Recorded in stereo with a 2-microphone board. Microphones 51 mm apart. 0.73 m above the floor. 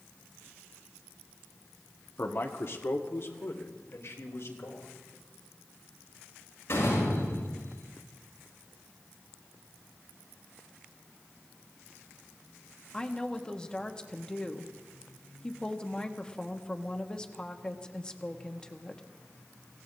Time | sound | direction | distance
2.2 | a man speaking | 45° left (ahead or behind) | 1.4 m
6.7 | a door slam | 50° left (ahead or behind) | 10 m
12.9 | a woman speaking | 15° left (ahead or behind) | 1.2 m